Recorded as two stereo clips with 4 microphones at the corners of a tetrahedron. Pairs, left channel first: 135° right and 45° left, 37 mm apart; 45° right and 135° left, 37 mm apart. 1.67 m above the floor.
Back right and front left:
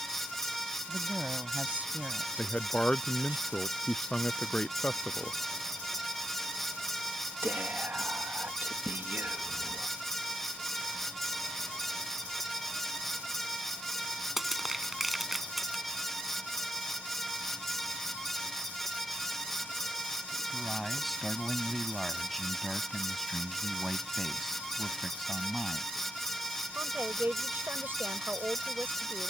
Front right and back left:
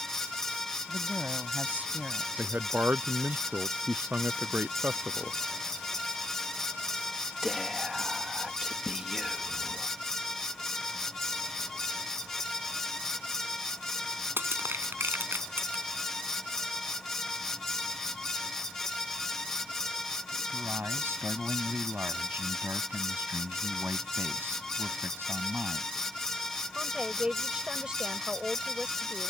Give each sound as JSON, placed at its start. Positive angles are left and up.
{"t": 0.9, "sound": "a woman speaking", "azimuth_deg": 90}
{"t": 2.4, "sound": "a man speaking", "azimuth_deg": 165}
{"t": 7.4, "sound": "whispering", "azimuth_deg": 60}
{"t": 14.4, "sound": "crushing", "azimuth_deg": 125}
{"t": 20.5, "sound": "a man speaking", "azimuth_deg": 135}
{"t": 26.8, "sound": "a woman speaking", "azimuth_deg": 70}